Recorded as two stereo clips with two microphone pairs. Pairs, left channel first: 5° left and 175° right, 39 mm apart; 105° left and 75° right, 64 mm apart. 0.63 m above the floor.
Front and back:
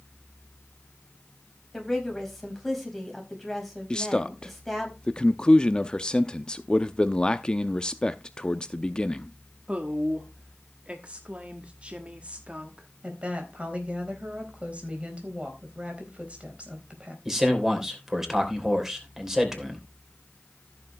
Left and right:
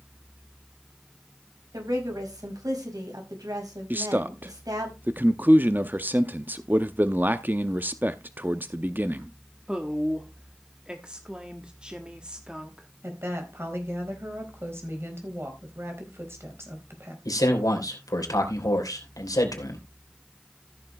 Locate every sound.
1.7 s a woman speaking: 85° right, 4.5 m
3.9 s a man speaking: 45° right, 0.6 m
9.7 s a woman speaking: 140° right, 1.2 m
13.0 s a woman speaking: 120° right, 4 m
17.2 s a man speaking: 105° left, 3 m